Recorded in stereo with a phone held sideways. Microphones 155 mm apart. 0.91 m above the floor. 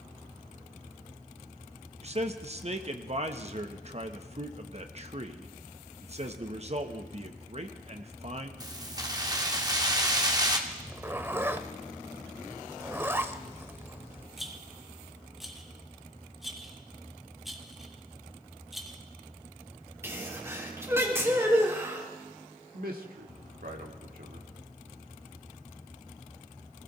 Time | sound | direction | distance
2.0 | a man speaking | 45° right (ahead or behind) | 1.2 m
8.6 | keys jangling | 25° right (ahead or behind) | 1.3 m
10.7 | a zipper | 15° right (ahead or behind) | 0.7 m
14.4 | a rattle | centre (ahead or behind) | 1.5 m
20.0 | a sneeze | 20° right (ahead or behind) | 3 m
22.7 | a man speaking | 75° right (ahead or behind) | 1.9 m